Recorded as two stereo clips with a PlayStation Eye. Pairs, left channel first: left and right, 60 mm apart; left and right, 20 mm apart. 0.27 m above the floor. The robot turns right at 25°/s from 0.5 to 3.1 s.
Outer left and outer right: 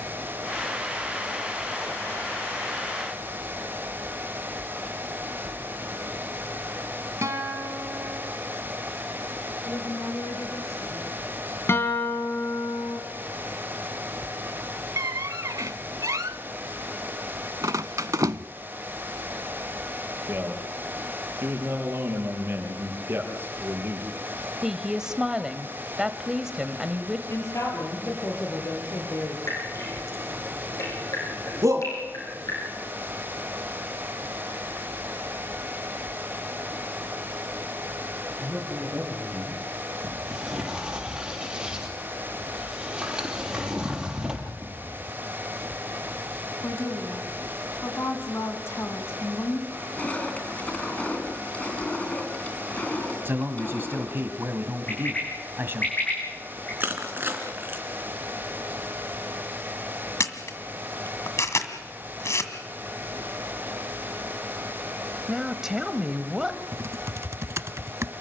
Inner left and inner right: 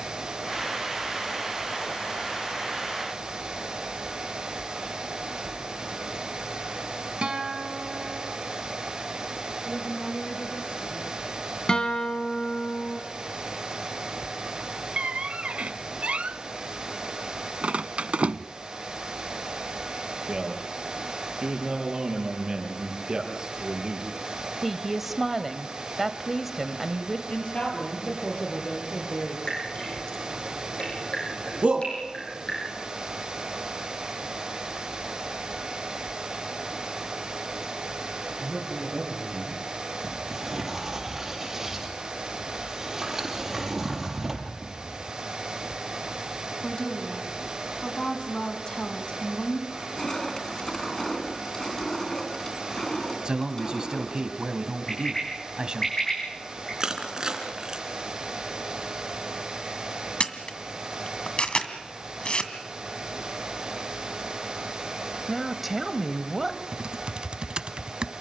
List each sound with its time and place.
5.4 s a splash: 10° left (ahead or behind), 2.0 m
7.2 s a guitar: 60° right (ahead or behind), 3 m
9.7 s a woman speaking: 70° left (ahead or behind), 5 m
11.7 s a guitar: 45° left (ahead or behind), 2.5 m
15.0 s a squeak: 80° right, 0.5 m
20.3 s a man speaking: 40° right (ahead or behind), 6 m
24.6 s a woman speaking: 10° right (ahead or behind), 1.2 m
27.3 s a man speaking: 55° left (ahead or behind), 7 m
29.5 s dripping: 60° left (ahead or behind), 8 m
31.6 s a shout: 60° right (ahead or behind), 3.5 m
38.4 s a man speaking: 20° right (ahead or behind), 7 m
40.0 s a sliding door: 15° right (ahead or behind), 4.5 m
46.6 s a woman speaking: 45° left (ahead or behind), 2.5 m
49.7 s crushing: 25° left (ahead or behind), 3 m
53.2 s a man speaking: 40° right (ahead or behind), 1.8 m
54.9 s a bird: 30° left (ahead or behind), 7 m
56.8 s crushing: 40° right (ahead or behind), 3 m
60.2 s a camera shutter: 55° left (ahead or behind), 1.8 m
65.3 s a woman speaking: 10° right (ahead or behind), 1.0 m
66.7 s typing on a keyboard: 55° right (ahead or behind), 0.5 m